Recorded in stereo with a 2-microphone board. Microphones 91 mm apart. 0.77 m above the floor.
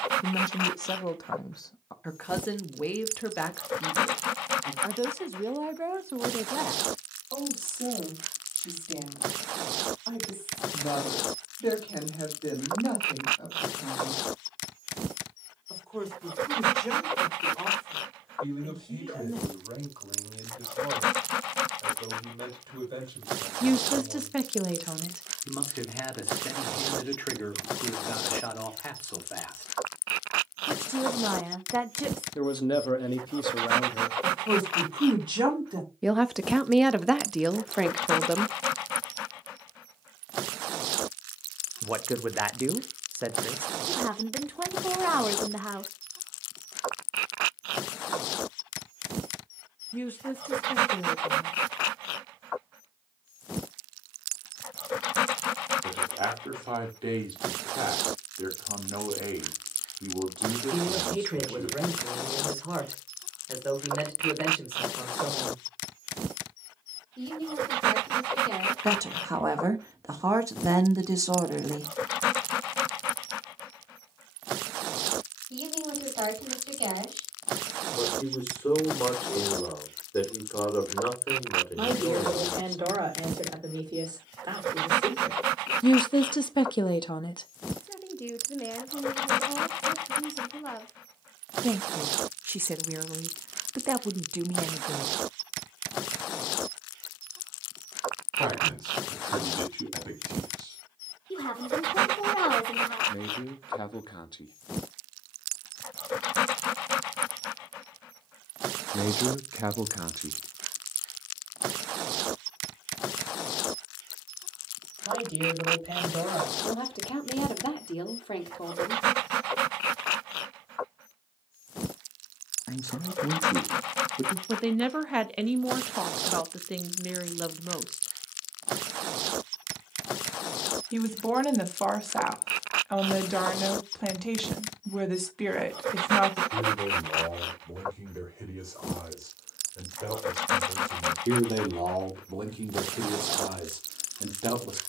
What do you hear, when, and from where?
0.2 s a woman speaking: 45° left (ahead or behind), 0.7 m
2.0 s a woman speaking: 20° left (ahead or behind), 1.0 m
4.8 s a woman speaking: 25° right (ahead or behind), 0.7 m
7.3 s a woman speaking: 60° right (ahead or behind), 4 m
10.7 s a woman speaking: 60° left (ahead or behind), 3 m
15.7 s a woman speaking: 5° left (ahead or behind), 1.9 m
18.4 s a man speaking: 60° right (ahead or behind), 3.5 m
23.6 s a woman speaking: 10° right (ahead or behind), 0.8 m
25.4 s a man speaking: 20° left (ahead or behind), 1.4 m
30.7 s a woman speaking: 25° right (ahead or behind), 1.0 m
32.4 s a man speaking: 55° left (ahead or behind), 1.0 m
34.2 s a woman speaking: 55° right (ahead or behind), 2.5 m
36.0 s a woman speaking: centre (ahead or behind), 0.5 m
41.8 s a man speaking: 20° right (ahead or behind), 0.6 m
43.9 s a woman speaking: 20° right (ahead or behind), 0.6 m
49.9 s a woman speaking: 20° left (ahead or behind), 0.9 m
55.8 s a man speaking: 65° right (ahead or behind), 2.5 m
60.7 s a man speaking: 20° right (ahead or behind), 2 m
67.2 s a woman speaking: 50° right (ahead or behind), 2 m
68.8 s a woman speaking: 35° right (ahead or behind), 1.0 m
75.5 s a woman speaking: 60° right (ahead or behind), 5 m
77.9 s a man speaking: 35° left (ahead or behind), 2 m
81.8 s a woman speaking: 50° right (ahead or behind), 2.5 m
85.8 s a woman speaking: 55° left (ahead or behind), 0.6 m
87.8 s a woman speaking: 25° left (ahead or behind), 1.1 m
91.6 s a woman speaking: 20° right (ahead or behind), 0.6 m
98.4 s a man speaking: 50° right (ahead or behind), 4 m
101.3 s a woman speaking: 60° left (ahead or behind), 1.4 m
103.1 s a man speaking: 55° left (ahead or behind), 0.8 m
108.9 s a man speaking: 35° right (ahead or behind), 0.5 m
115.0 s a woman speaking: 80° right, 4 m
116.6 s a woman speaking: 75° left (ahead or behind), 1.5 m
122.7 s a man speaking: 35° left (ahead or behind), 0.7 m
124.5 s a woman speaking: 10° right (ahead or behind), 0.7 m
130.9 s a woman speaking: 5° left (ahead or behind), 1.3 m
136.5 s a man speaking: 40° right (ahead or behind), 3 m
141.2 s a man speaking: 70° right (ahead or behind), 1.7 m